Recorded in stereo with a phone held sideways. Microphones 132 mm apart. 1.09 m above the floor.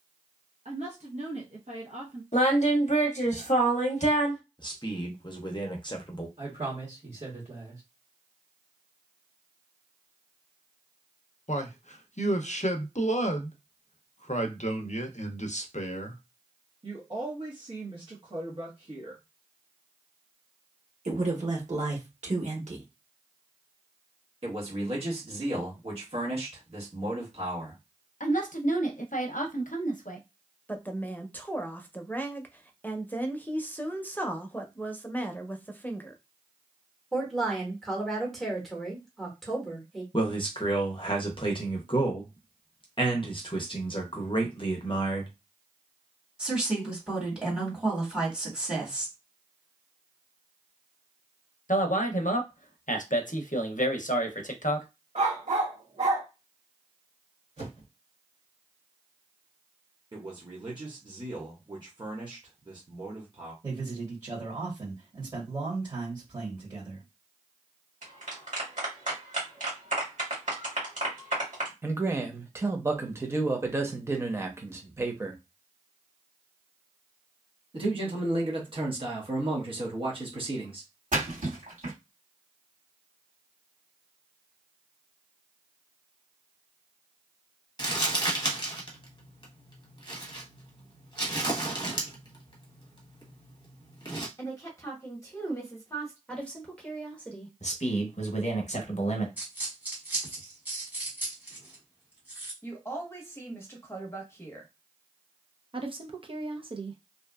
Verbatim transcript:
I must have known it if I had often... London Bridge is falling down. The speed was within acceptable. I promise, he said at last. Why, you have shed blood, cried Donia in despair. You always see Mister Clutterbuck here. It would have left life too empty. It was religious zeal which furnished this motive power. I must have known it if I had often come this way. But the man tore off the rag, and then he soon saw what was the matter with the finger. Fort Lyon, Colorado Territory, October eighth. Well, his grill has a plating of gold, and his twistings are greatly admired. Circe was voted an unqualified success. Shall I wind him up? Asked Betsy, feeling very sorry for TikTok. It was religious zeal which furnished this motive power. They visited each other often and spent long times playing together. And Graham, tell Buckham to do up a dozen dinner napkins and paper. The two gentlemen lingered at the turnstile for a moment or so to watch his proceedings. And they kept talking to Missus Foster out of simple curiosity. The speed was within acceptable limits. You always see Mister Clutterbuck here. Out of simple curiosity.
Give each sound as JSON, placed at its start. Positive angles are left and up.
{"t": 0.7, "sound": "a woman speaking", "side_deg": -60, "distance_m": 0.8}
{"t": 2.3, "sound": "singing", "side_deg": 60, "distance_m": 0.7}
{"t": 4.6, "sound": "a man speaking", "side_deg": 35, "distance_m": 0.6}
{"t": 6.4, "sound": "a man speaking", "side_deg": -65, "distance_m": 1.5}
{"t": 11.5, "sound": "a man speaking", "side_deg": 65, "distance_m": 0.5}
{"t": 16.8, "sound": "a woman speaking", "side_deg": -40, "distance_m": 1.0}
{"t": 21.1, "sound": "a man speaking", "side_deg": -60, "distance_m": 1.1}
{"t": 24.4, "sound": "a man speaking", "side_deg": -55, "distance_m": 1.5}
{"t": 28.2, "sound": "a woman speaking", "side_deg": 80, "distance_m": 0.6}
{"t": 30.7, "sound": "a woman speaking", "side_deg": 15, "distance_m": 0.5}
{"t": 37.1, "sound": "a woman speaking", "side_deg": 0, "distance_m": 1.2}
{"t": 40.1, "sound": "a man speaking", "side_deg": 40, "distance_m": 0.6}
{"t": 46.4, "sound": "a woman speaking", "side_deg": -10, "distance_m": 1.3}
{"t": 51.7, "sound": "a man speaking", "side_deg": 75, "distance_m": 0.6}
{"t": 55.1, "sound": "a dog barking", "side_deg": -65, "distance_m": 1.5}
{"t": 57.6, "sound": "a whoosh", "side_deg": -60, "distance_m": 1.8}
{"t": 60.1, "sound": "a man speaking", "side_deg": -35, "distance_m": 0.8}
{"t": 63.6, "sound": "a man speaking", "side_deg": -35, "distance_m": 1.5}
{"t": 68.0, "sound": "a clap", "side_deg": -70, "distance_m": 1.5}
{"t": 71.8, "sound": "a man speaking", "side_deg": -20, "distance_m": 0.6}
{"t": 77.7, "sound": "a man speaking", "side_deg": -45, "distance_m": 1.0}
{"t": 81.1, "sound": "a splash", "side_deg": -70, "distance_m": 1.8}
{"t": 87.8, "sound": "crumpling", "side_deg": 35, "distance_m": 0.9}
{"t": 94.4, "sound": "a woman speaking", "side_deg": 25, "distance_m": 1.0}
{"t": 96.3, "sound": "a woman speaking", "side_deg": 10, "distance_m": 1.1}
{"t": 97.6, "sound": "a man speaking", "side_deg": 60, "distance_m": 0.8}
{"t": 99.4, "sound": "a dropped coin", "side_deg": -15, "distance_m": 1.3}
{"t": 102.6, "sound": "a woman speaking", "side_deg": 20, "distance_m": 1.1}
{"t": 105.7, "sound": "a woman speaking", "side_deg": -40, "distance_m": 0.6}